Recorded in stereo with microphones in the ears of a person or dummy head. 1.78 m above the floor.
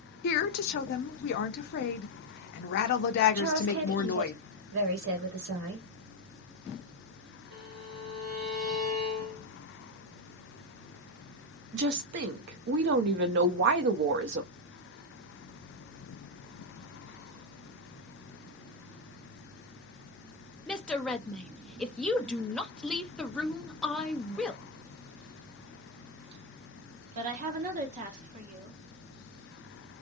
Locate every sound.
0.2 s a woman speaking: 55° left (ahead or behind), 0.5 m
3.3 s a woman speaking: 70° right (ahead or behind), 1.1 m
7.5 s a violin: 60° right (ahead or behind), 1.4 m
11.7 s a woman speaking: 50° right (ahead or behind), 0.6 m
20.7 s a woman speaking: 5° left (ahead or behind), 0.6 m
27.1 s a woman speaking: 50° right (ahead or behind), 1.3 m